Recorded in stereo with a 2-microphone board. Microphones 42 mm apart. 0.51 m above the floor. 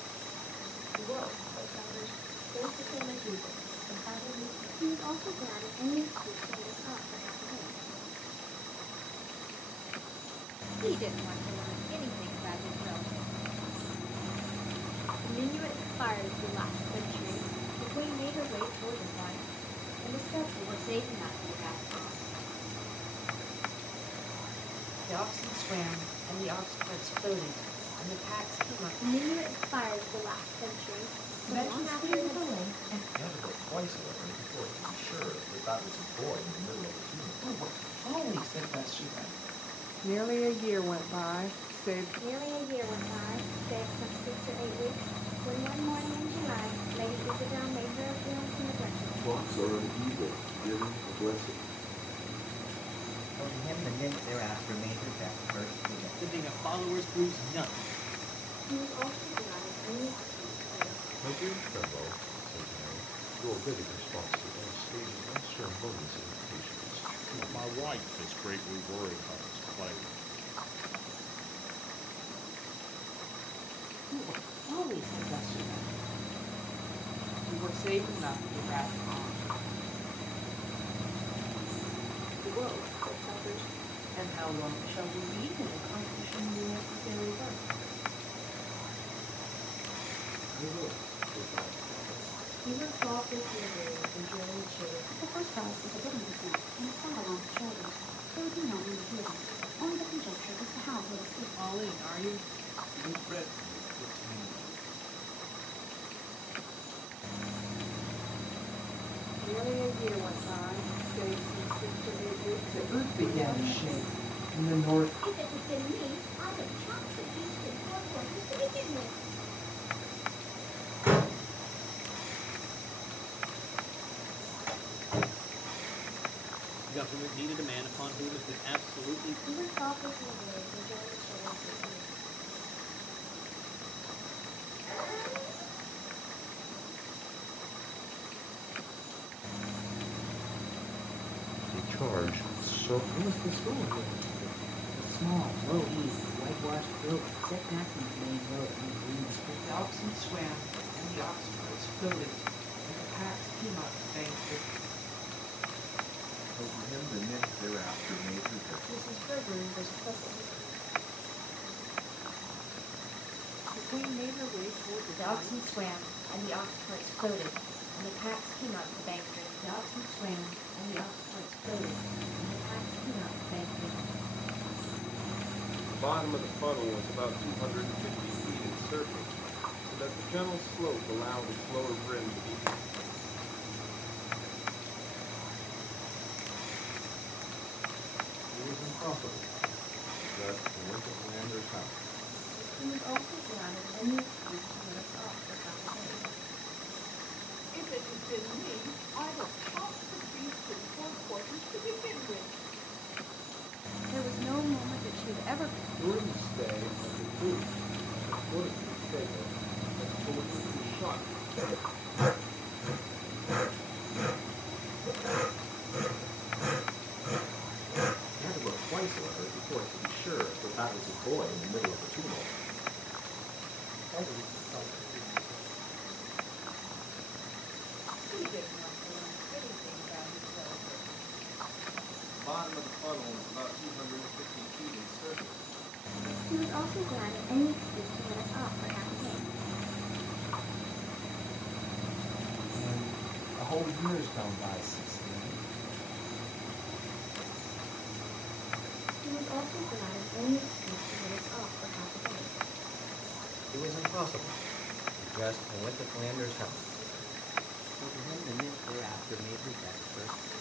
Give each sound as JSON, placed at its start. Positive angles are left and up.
{"t": 1.0, "sound": "a woman speaking", "side_deg": -5, "distance_m": 2.5}
{"t": 4.8, "sound": "a woman speaking", "side_deg": -50, "distance_m": 1.1}
{"t": 10.8, "sound": "a woman speaking", "side_deg": -25, "distance_m": 0.7}
{"t": 15.2, "sound": "a woman speaking", "side_deg": 35, "distance_m": 1.1}
{"t": 17.8, "sound": "a woman speaking", "side_deg": 55, "distance_m": 2.0}
{"t": 20.6, "sound": "a woman speaking", "side_deg": -15, "distance_m": 5.0}
{"t": 25.1, "sound": "a woman speaking", "side_deg": -15, "distance_m": 2.0}
{"t": 29.0, "sound": "a woman speaking", "side_deg": -40, "distance_m": 1.0}
{"t": 31.5, "sound": "a woman speaking", "side_deg": 30, "distance_m": 3.5}
{"t": 33.2, "sound": "a man speaking", "side_deg": 20, "distance_m": 2.5}
{"t": 37.4, "sound": "a woman speaking", "side_deg": -5, "distance_m": 2.5}
{"t": 40.0, "sound": "a woman speaking", "side_deg": 25, "distance_m": 0.8}
{"t": 42.2, "sound": "a woman speaking", "side_deg": -50, "distance_m": 1.5}
{"t": 49.2, "sound": "a man speaking", "side_deg": 35, "distance_m": 4.0}
{"t": 53.4, "sound": "a man speaking", "side_deg": 45, "distance_m": 2.0}
{"t": 56.2, "sound": "a man speaking", "side_deg": 20, "distance_m": 1.0}
{"t": 58.7, "sound": "a woman speaking", "side_deg": 55, "distance_m": 2.0}
{"t": 61.2, "sound": "a man speaking", "side_deg": 45, "distance_m": 2.0}
{"t": 67.4, "sound": "a man speaking", "side_deg": 0, "distance_m": 0.8}
{"t": 74.1, "sound": "a woman speaking", "side_deg": 10, "distance_m": 1.5}
{"t": 77.5, "sound": "a woman speaking", "side_deg": -10, "distance_m": 1.3}
{"t": 82.4, "sound": "a woman speaking", "side_deg": -45, "distance_m": 1.0}
{"t": 84.2, "sound": "a woman speaking", "side_deg": -60, "distance_m": 2.0}
{"t": 90.5, "sound": "a man speaking", "side_deg": -35, "distance_m": 4.5}
{"t": 92.7, "sound": "a woman speaking", "side_deg": -15, "distance_m": 4.5}
{"t": 95.1, "sound": "a woman speaking", "side_deg": 40, "distance_m": 3.5}
{"t": 101.6, "sound": "a woman speaking", "side_deg": -5, "distance_m": 0.9}
{"t": 103.0, "sound": "a man speaking", "side_deg": -5, "distance_m": 4.5}
{"t": 109.4, "sound": "a woman speaking", "side_deg": 30, "distance_m": 2.0}
{"t": 112.7, "sound": "a woman speaking", "side_deg": 50, "distance_m": 3.0}
{"t": 115.2, "sound": "a woman speaking", "side_deg": -25, "distance_m": 5.0}
{"t": 121.0, "sound": "a door slam", "side_deg": -50, "distance_m": 3.0}
{"t": 126.9, "sound": "a man speaking", "side_deg": 20, "distance_m": 0.7}
{"t": 129.5, "sound": "a woman speaking", "side_deg": 50, "distance_m": 1.4}
{"t": 134.9, "sound": "a squeak", "side_deg": 60, "distance_m": 3.0}
{"t": 141.7, "sound": "a man speaking", "side_deg": 50, "distance_m": 1.1}
{"t": 143.1, "sound": "a man speaking", "side_deg": -45, "distance_m": 1.3}
{"t": 149.6, "sound": "a woman speaking", "side_deg": -15, "distance_m": 4.0}
{"t": 156.6, "sound": "a man speaking", "side_deg": -10, "distance_m": 5.0}
{"t": 158.9, "sound": "a woman speaking", "side_deg": 25, "distance_m": 1.6}
{"t": 163.8, "sound": "a woman speaking", "side_deg": -45, "distance_m": 0.9}
{"t": 165.2, "sound": "a woman speaking", "side_deg": 40, "distance_m": 2.5}
{"t": 169.6, "sound": "a woman speaking", "side_deg": 25, "distance_m": 3.0}
{"t": 175.9, "sound": "a man speaking", "side_deg": 40, "distance_m": 1.3}
{"t": 182.7, "sound": "frying", "side_deg": -60, "distance_m": 1.3}
{"t": 188.5, "sound": "a man speaking", "side_deg": 55, "distance_m": 2.5}
{"t": 192.8, "sound": "a woman speaking", "side_deg": 5, "distance_m": 3.5}
{"t": 197.7, "sound": "a woman speaking", "side_deg": 40, "distance_m": 1.9}
{"t": 204.1, "sound": "a woman speaking", "side_deg": -25, "distance_m": 0.7}
{"t": 206.0, "sound": "a man speaking", "side_deg": -45, "distance_m": 1.5}
{"t": 211.6, "sound": "sawing", "side_deg": 0, "distance_m": 4.5}
{"t": 218.4, "sound": "a man speaking", "side_deg": 35, "distance_m": 3.5}
{"t": 224.1, "sound": "a man speaking", "side_deg": -45, "distance_m": 2.0}
{"t": 228.3, "sound": "a woman speaking", "side_deg": 55, "distance_m": 3.0}
{"t": 232.4, "sound": "a man speaking", "side_deg": 20, "distance_m": 4.0}
{"t": 236.5, "sound": "a woman speaking", "side_deg": -35, "distance_m": 1.3}
{"t": 242.7, "sound": "a man speaking", "side_deg": 70, "distance_m": 2.0}
{"t": 249.2, "sound": "a woman speaking", "side_deg": -5, "distance_m": 1.4}
{"t": 253.7, "sound": "a man speaking", "side_deg": 5, "distance_m": 1.5}
{"t": 258.0, "sound": "a man speaking", "side_deg": -35, "distance_m": 0.9}